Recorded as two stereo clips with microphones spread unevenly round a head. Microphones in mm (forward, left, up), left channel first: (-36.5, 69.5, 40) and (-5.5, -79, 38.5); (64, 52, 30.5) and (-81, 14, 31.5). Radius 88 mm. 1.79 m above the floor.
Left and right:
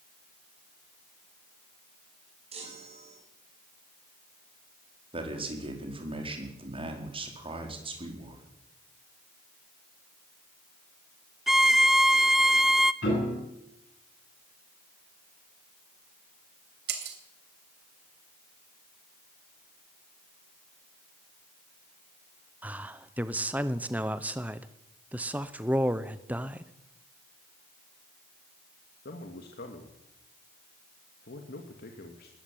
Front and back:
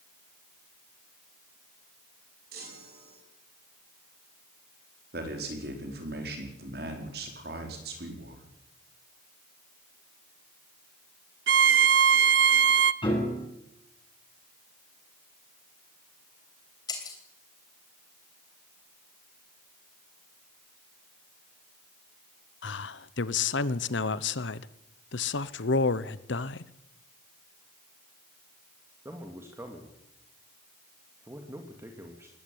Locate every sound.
2.5 s a chime: 130° right, 7.5 m
5.1 s a man speaking: 135° right, 4.5 m
11.5 s a violin: 165° right, 0.9 m
13.0 s a piano: 70° left, 10 m
16.9 s breaking glass: 55° right, 3 m
22.6 s a man speaking: 5° left, 0.9 m
29.1 s a man speaking: 120° left, 2.5 m